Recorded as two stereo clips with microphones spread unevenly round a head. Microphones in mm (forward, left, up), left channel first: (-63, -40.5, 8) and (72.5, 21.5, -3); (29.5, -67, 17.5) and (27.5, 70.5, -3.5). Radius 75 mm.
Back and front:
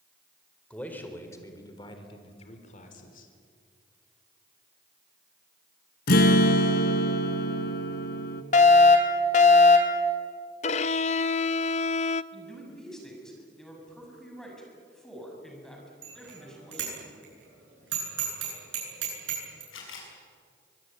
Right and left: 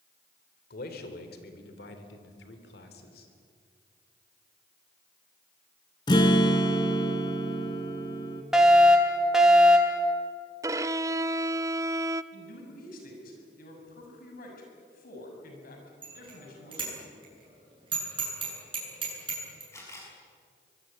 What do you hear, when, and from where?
0.7 s a man speaking: 75° right, 4 m; by 3.3 s 125° right, 3.5 m
6.1 s a guitar: 145° right, 1.7 m
8.5 s a fire alarm: 170° left, 2.5 m
10.6 s a violin: 155° left, 0.6 m
12.3 s a man speaking: 70° right, 7 m
16.0 s a bicycle bell: 35° left, 9 m
19.7 s a camera shutter: 165° right, 6.5 m